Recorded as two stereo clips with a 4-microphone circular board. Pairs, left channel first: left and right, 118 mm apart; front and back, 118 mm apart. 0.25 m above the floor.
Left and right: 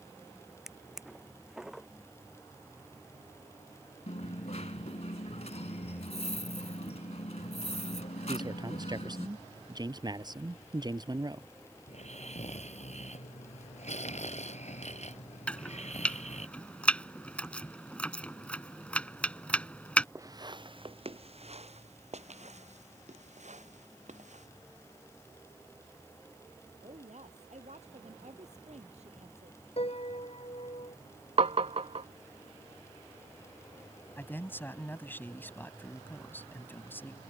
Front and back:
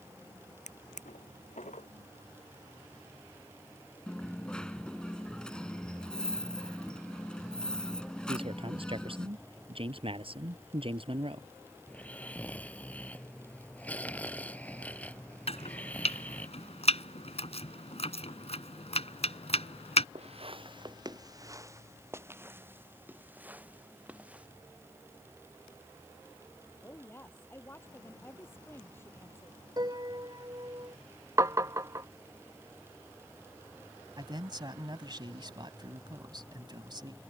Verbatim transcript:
These were Thomas Jefferson, James Madison, and James Monroe. I then sought another shady spot for repose and fell asleep.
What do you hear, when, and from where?
0.7 s a drawer: 5° right
4.1 s a dropped coin: 80° left
8.3 s a man speaking: 140° right
11.9 s snoring: 75° left
15.5 s chopping: 10° left
20.1 s footsteps: 155° right; by 24.5 s 100° right
26.8 s a woman speaking: 70° right
29.8 s a piano: 125° left
31.4 s tapping: 120° right
34.2 s a man speaking: 155° left